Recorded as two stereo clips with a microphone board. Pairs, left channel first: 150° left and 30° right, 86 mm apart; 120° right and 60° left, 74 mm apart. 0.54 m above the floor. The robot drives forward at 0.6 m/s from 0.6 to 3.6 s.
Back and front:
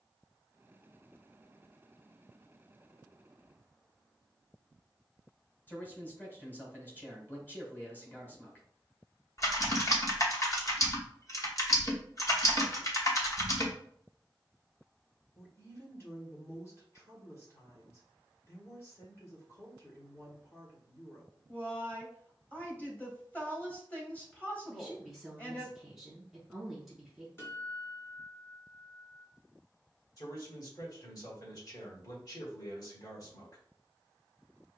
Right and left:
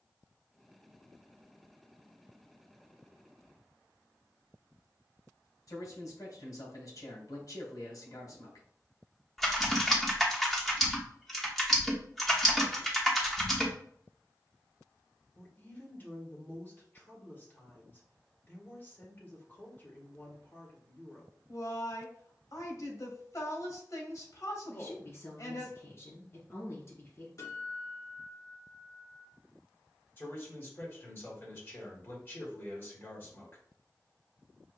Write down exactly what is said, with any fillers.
Sir Richmond stretched himself in his chair and blinked cheerfully at his cigar smoke. For even during the most troublous times, there were centers of culture in one part of Europe. Why, I did the foulest things possible. It shouldn't be so on and this if... occasion, if only to be faithful. Sir Richmond stretched himself in his chair and blinked cheerfully at his cigar smoke.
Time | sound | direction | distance
5.7 | a man speaking | 145° right | 1.7 m
9.4 | typing on a keyboard | 150° left | 1.0 m
15.3 | a woman speaking | 175° right | 1.6 m
21.5 | a woman speaking | 145° right | 1.4 m
24.7 | a woman speaking | 120° right | 1.5 m
27.4 | a guitar | 155° right | 2.5 m
30.2 | a man speaking | 175° right | 1.7 m